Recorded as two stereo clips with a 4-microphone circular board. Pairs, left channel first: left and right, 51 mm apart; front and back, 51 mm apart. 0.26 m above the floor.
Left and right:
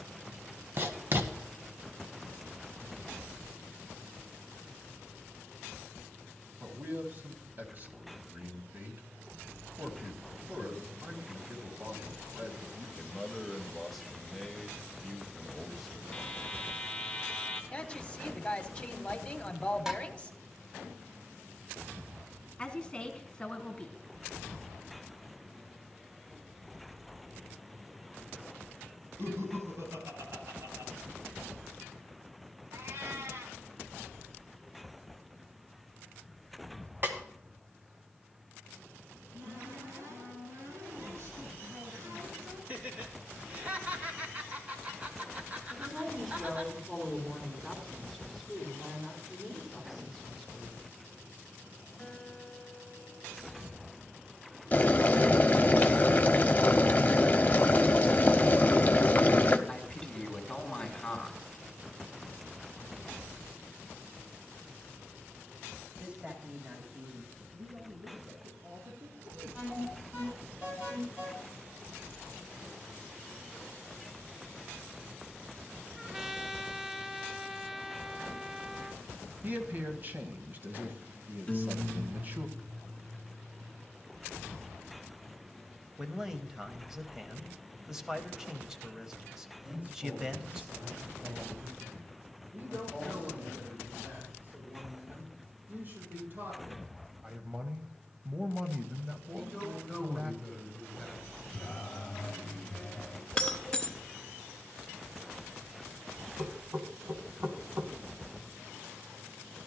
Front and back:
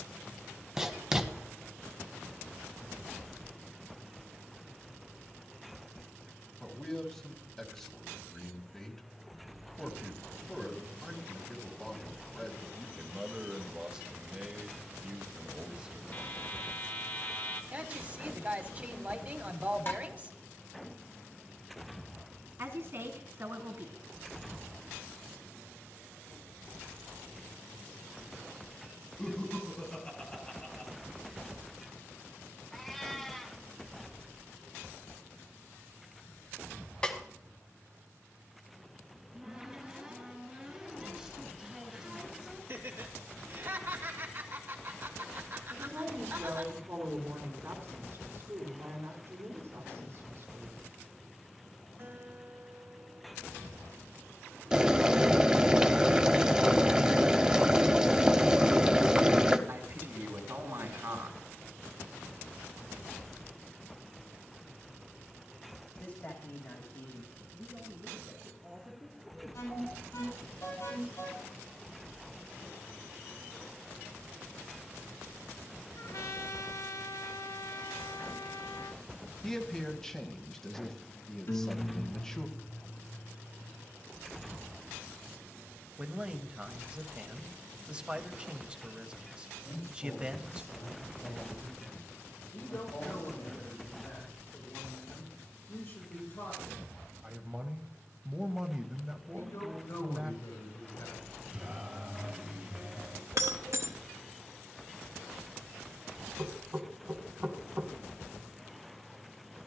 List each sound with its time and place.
0.8 s writing: 105° right, 1.1 m
6.6 s a man speaking: 75° right, 1.9 m
12.9 s a man speaking: straight behind, 0.9 m
16.1 s a buzzer: 20° left, 1.6 m
17.7 s a woman speaking: 140° left, 1.1 m
19.9 s dishes clattering: 15° right, 0.9 m
22.6 s a woman speaking: 160° left, 2 m
29.2 s laughter: 70° right, 6 m
32.7 s a cat meowing: 85° right, 1.4 m
37.0 s a snare drum: 65° right, 2 m
39.1 s a cupboard door: 100° right, 6 m
42.7 s laughter: 150° right, 2 m
45.7 s a woman speaking: 170° right, 3 m
52.0 s a guitar: 165° left, 2.0 m
54.7 s boiling: 115° left, 0.8 m
59.7 s a man speaking: 165° left, 2.5 m
66.0 s a man speaking: 35° right, 2 m
67.4 s a man speaking: 95° right, 3 m
69.5 s an alarm: 20° right, 5.5 m
76.0 s a trumpet: 10° right, 0.6 m
79.4 s a man speaking: 70° right, 1.3 m
81.5 s a guitar: 20° left, 2.5 m
86.0 s a man speaking: 155° right, 1.0 m
89.6 s a man speaking: 30° right, 7 m
92.5 s a man speaking: 40° right, 6.5 m
97.2 s a man speaking: 130° right, 1.0 m
99.3 s a man speaking: 5° right, 5 m
101.5 s singing: 145° left, 1.7 m
103.3 s breaking glass: 160° left, 0.6 m
106.4 s knocking: 130° right, 1.4 m